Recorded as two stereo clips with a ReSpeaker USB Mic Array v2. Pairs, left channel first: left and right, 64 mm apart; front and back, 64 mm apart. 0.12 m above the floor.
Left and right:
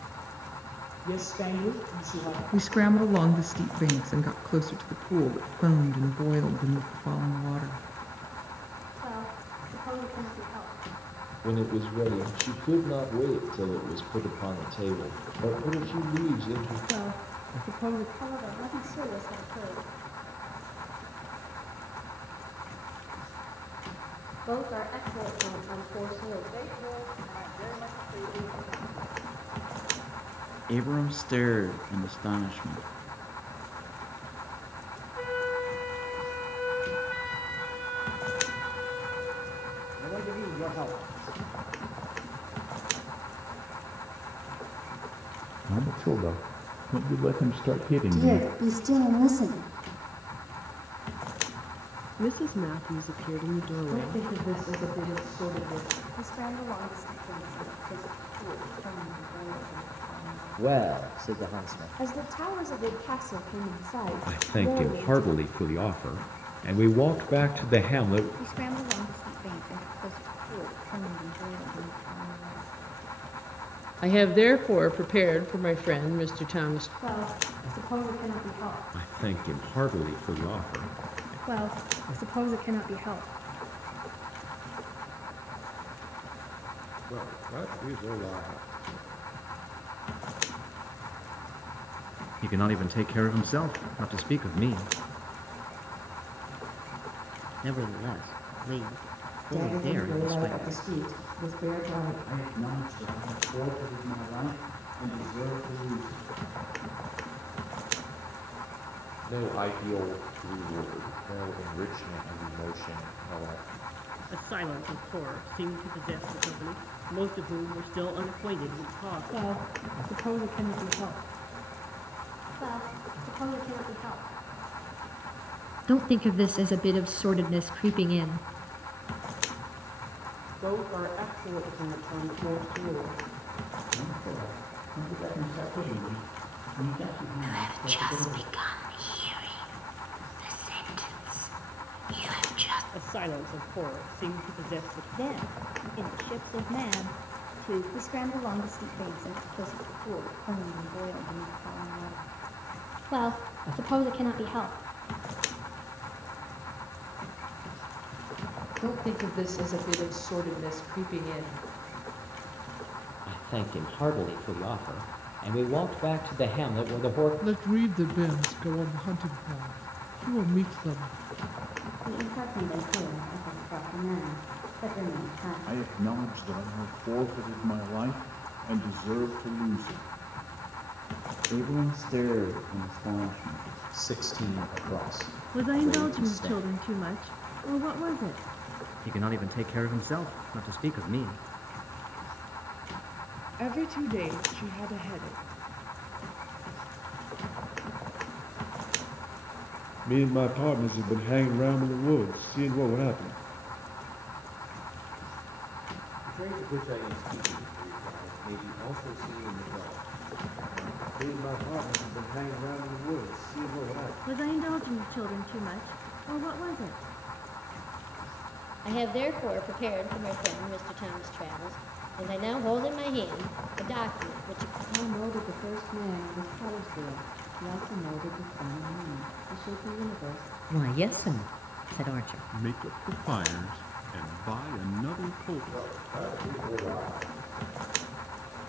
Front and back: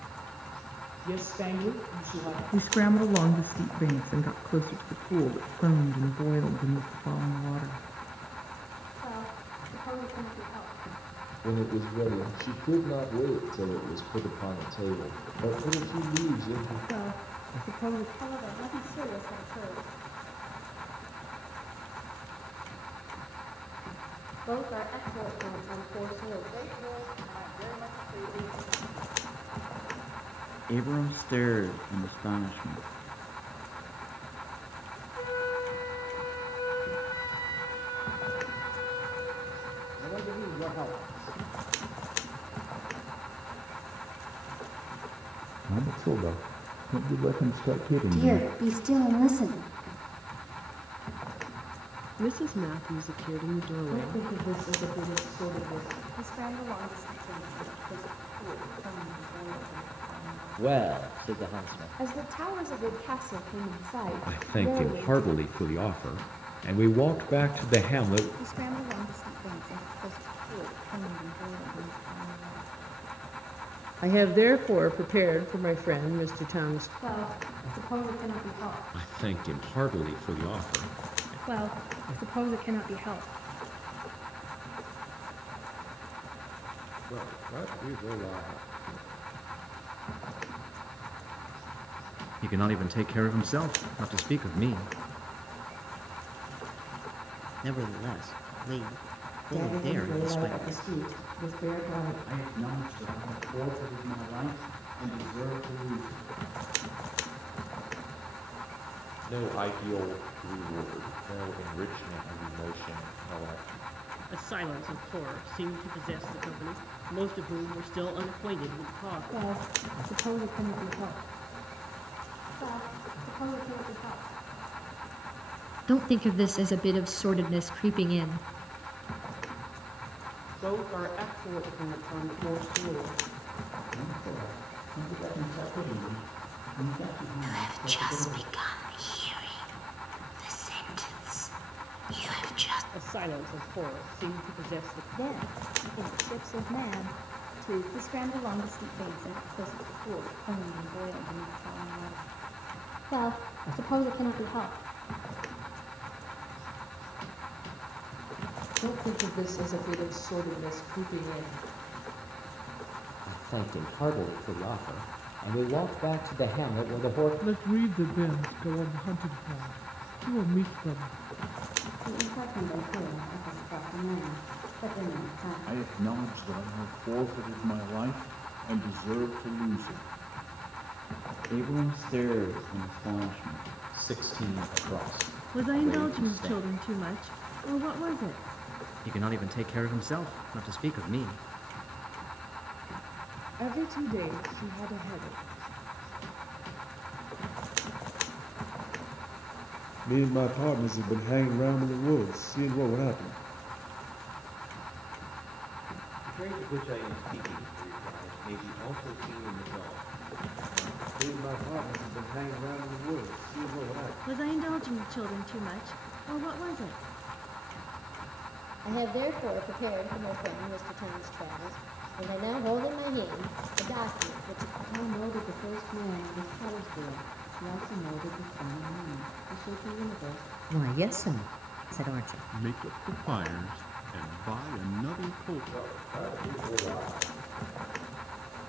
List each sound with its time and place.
1.1 s a woman speaking: 125° left, 6.5 m
2.5 s a woman speaking: 5° right, 1.5 m
9.0 s a woman speaking: 35° right, 10 m
11.4 s a man speaking: 20° left, 4.5 m
16.9 s a woman speaking: 35° right, 2 m
18.2 s a woman speaking: 55° right, 5.5 m
24.5 s a woman speaking: 50° left, 5.5 m
26.5 s a woman speaking: 135° left, 9 m
30.7 s a man speaking: 25° left, 1.5 m
35.2 s a flute: 10° left, 6 m
40.0 s a man speaking: 45° left, 4.5 m
45.7 s a man speaking: 160° right, 3 m
48.1 s a woman speaking: 100° right, 7.5 m
52.2 s a woman speaking: 130° left, 1.3 m
53.9 s a woman speaking: 10° left, 6.5 m
56.2 s a woman speaking: 130° left, 6.5 m
60.6 s a man speaking: 120° right, 3 m
62.0 s a woman speaking: 105° left, 6 m
64.3 s a man speaking: 45° left, 1.5 m
68.4 s a woman speaking: 160° left, 2.5 m
74.0 s a woman speaking: 165° left, 1.6 m
77.0 s a woman speaking: 60° left, 7 m
78.9 s a man speaking: 80° left, 1.9 m
81.5 s a woman speaking: 120° right, 2 m
87.1 s a man speaking: 35° left, 2.0 m
92.4 s a man speaking: 125° left, 1.5 m
97.6 s a man speaking: 85° right, 1.3 m
99.5 s a woman speaking: 50° right, 6 m
102.3 s a man speaking: 105° left, 8 m
109.2 s a man speaking: 65° left, 5.5 m
114.3 s a man speaking: 115° right, 1.9 m
119.3 s a woman speaking: straight behind, 2.5 m
122.6 s a woman speaking: 5° left, 7.5 m
125.9 s a woman speaking: 105° right, 1.1 m
130.6 s a woman speaking: 80° right, 7 m
133.9 s a man speaking: 20° left, 9 m
137.4 s whispering: 105° right, 1.2 m
142.9 s a man speaking: 140° left, 2 m
145.2 s a woman speaking: 35° left, 2.5 m
147.9 s a woman speaking: 135° left, 4 m
153.1 s a woman speaking: 15° right, 3.5 m
158.8 s a woman speaking: 10° left, 7 m
163.3 s a man speaking: 30° left, 4 m
167.4 s a woman speaking: 10° right, 1.2 m
172.1 s a woman speaking: 25° left, 7.5 m
175.7 s a man speaking: 135° right, 4.5 m
181.5 s a man speaking: 115° right, 3.5 m
183.9 s a man speaking: 115° left, 4.5 m
185.5 s a woman speaking: 125° right, 1.2 m
189.1 s a man speaking: 115° right, 1.9 m
193.6 s a woman speaking: 165° right, 2.5 m
200.1 s a man speaking: 35° left, 3 m
206.2 s a man speaking: 70° right, 8 m
211.2 s a man speaking: 120° left, 7 m
214.3 s a woman speaking: 75° left, 1.4 m
218.8 s a woman speaking: 170° left, 3.5 m
224.8 s a woman speaking: 10° right, 4 m
230.7 s a woman speaking: 145° left, 2 m
232.5 s a man speaking: 145° left, 1.2 m
235.7 s a man speaking: 40° right, 9.5 m